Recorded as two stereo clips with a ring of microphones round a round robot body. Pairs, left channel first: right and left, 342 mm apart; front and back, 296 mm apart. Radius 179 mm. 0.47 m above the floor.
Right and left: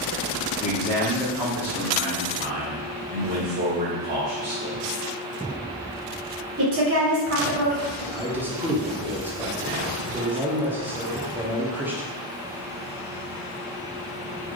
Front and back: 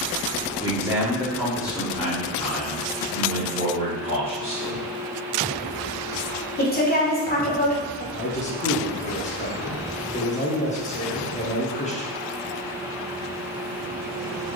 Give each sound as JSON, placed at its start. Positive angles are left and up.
{"t": 0.6, "sound": "a man speaking", "azimuth_deg": -125, "distance_m": 1.0}
{"t": 6.6, "sound": "a woman speaking", "azimuth_deg": 50, "distance_m": 1.6}
{"t": 8.1, "sound": "a man speaking", "azimuth_deg": 15, "distance_m": 1.0}